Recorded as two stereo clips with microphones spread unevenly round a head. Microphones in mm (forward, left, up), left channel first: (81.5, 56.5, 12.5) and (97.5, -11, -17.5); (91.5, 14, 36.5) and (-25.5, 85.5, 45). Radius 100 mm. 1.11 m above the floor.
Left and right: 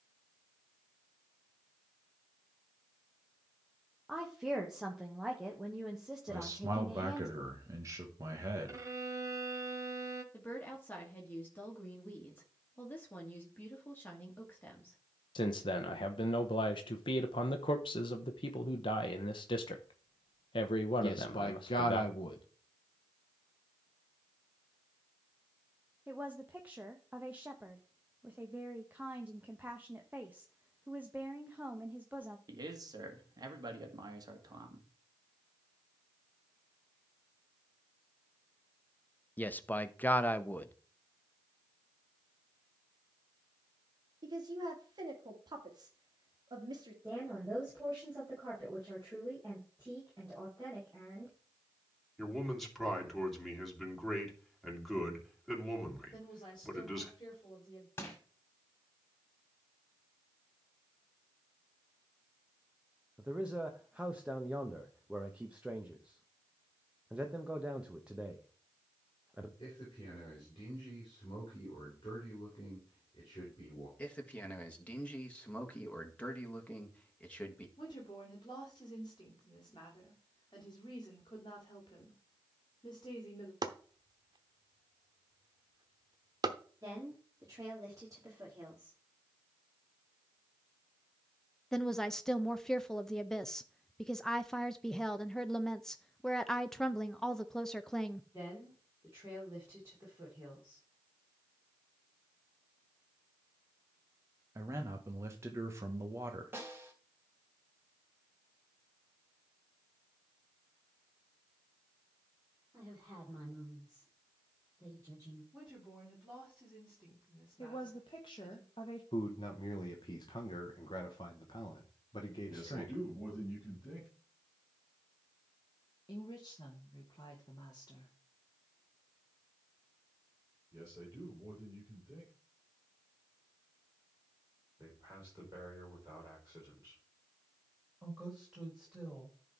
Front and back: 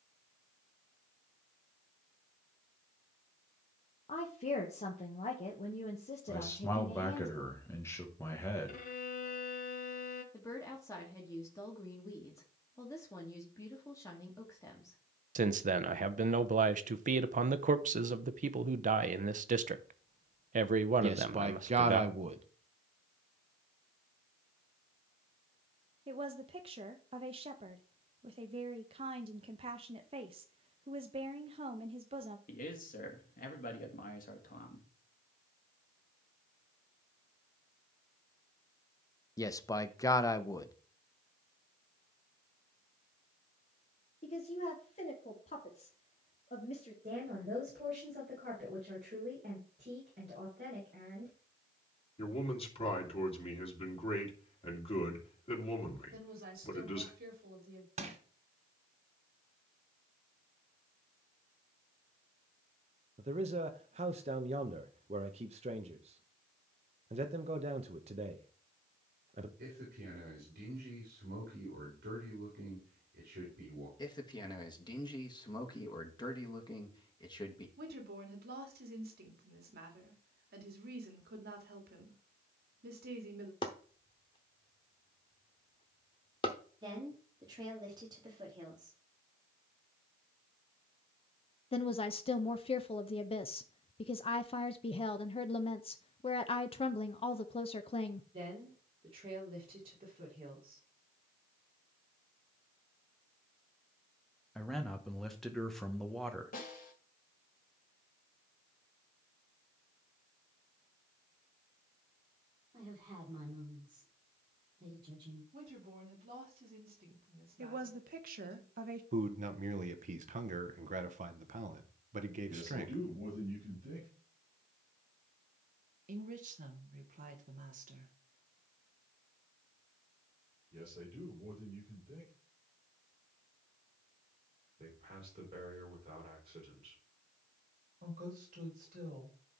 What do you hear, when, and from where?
4.1 s a woman speaking: straight ahead, 1.3 m
6.3 s a man speaking: 105° right, 1.2 m
8.7 s a violin: 25° right, 1.4 m
10.3 s a woman speaking: 35° left, 1.7 m
15.3 s a man speaking: 140° left, 0.7 m
21.0 s a man speaking: 120° left, 0.8 m
26.1 s a woman speaking: 155° right, 0.7 m
32.5 s a man speaking: 65° right, 1.8 m
39.4 s a man speaking: 35° left, 0.9 m
44.2 s a woman speaking: 80° right, 2.0 m
47.0 s a woman speaking: 155° right, 4 m
52.2 s a man speaking: 15° left, 3 m
56.1 s a woman speaking: 170° left, 3 m
58.0 s crushing: 130° left, 1.5 m
63.2 s a man speaking: 155° right, 0.6 m
69.6 s a man speaking: 175° left, 3 m
74.0 s a man speaking: 25° left, 1.7 m
77.8 s a woman speaking: 160° left, 2.0 m
83.6 s chopping: 70° right, 0.8 m
86.8 s a woman speaking: 145° right, 2 m
91.7 s a woman speaking: 20° left, 0.6 m
98.3 s a woman speaking: 150° right, 3.5 m
104.5 s a man speaking: 120° right, 0.8 m
106.5 s a snare drum: 15° right, 2.5 m
112.7 s a woman speaking: 145° right, 3 m
115.5 s a woman speaking: 155° right, 3 m
117.6 s a woman speaking: 170° left, 1.0 m
119.1 s a man speaking: 165° left, 0.9 m
122.5 s a man speaking: 160° right, 6.5 m
126.1 s a woman speaking: straight behind, 1.1 m
130.7 s a man speaking: 150° right, 4.5 m
134.8 s a man speaking: 150° right, 3.5 m
138.0 s a woman speaking: 165° right, 4 m